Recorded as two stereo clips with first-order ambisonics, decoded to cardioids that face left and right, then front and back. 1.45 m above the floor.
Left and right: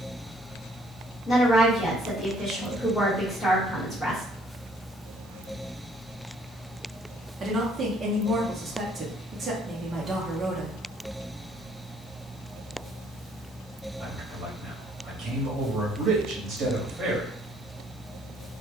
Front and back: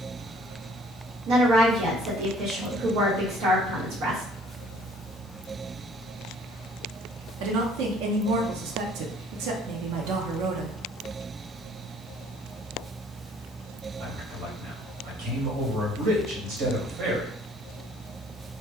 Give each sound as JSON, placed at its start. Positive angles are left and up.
{"t": 1.3, "sound": "a woman speaking", "azimuth_deg": 160, "distance_m": 1.0}
{"t": 7.4, "sound": "a woman speaking", "azimuth_deg": -160, "distance_m": 0.7}
{"t": 14.0, "sound": "a man speaking", "azimuth_deg": -160, "distance_m": 1.1}